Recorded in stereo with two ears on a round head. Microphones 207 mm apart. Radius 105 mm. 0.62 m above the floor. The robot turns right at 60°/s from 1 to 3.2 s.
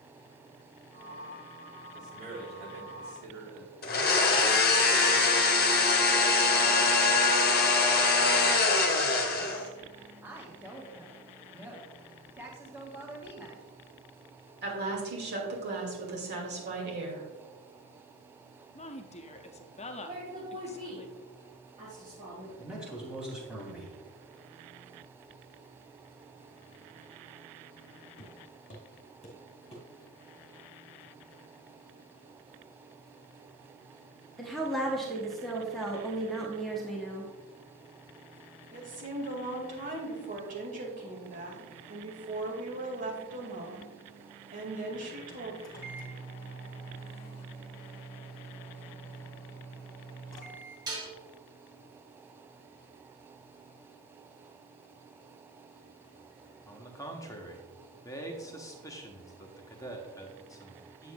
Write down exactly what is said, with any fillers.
At last he shut the glass with a satisfied air. My dear Isabella. Where did the boys eat? Asked his father. The next was Moses Fernby. And how lavishly the snow fell, only mountaineers may know. It seemed a long time before Ginger came back, and before we were left alone. And then she told me. On the contrary, vague suspicions that the cadet had some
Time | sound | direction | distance
1.9 | a man speaking | 165° right | 2 m
3.8 | a blender | 40° left (ahead or behind) | 0.8 m
10.2 | a woman speaking | 10° right (ahead or behind) | 1.2 m
14.6 | a woman speaking | 50° right (ahead or behind) | 2.5 m
18.8 | a woman speaking | 30° left (ahead or behind) | 0.6 m
20.1 | a woman speaking | 30° right (ahead or behind) | 3 m
22.6 | a man speaking | 5° right (ahead or behind) | 3 m
28.2 | footsteps | 45° left (ahead or behind) | 1.5 m
34.4 | a woman speaking | centre (ahead or behind) | 1.0 m
38.7 | a woman speaking | 35° right (ahead or behind) | 2.5 m
45.6 | a microwave | 15° left (ahead or behind) | 1.3 m
50.9 | dishes clattering | 20° right (ahead or behind) | 2.5 m
56.7 | a man speaking | 15° left (ahead or behind) | 0.9 m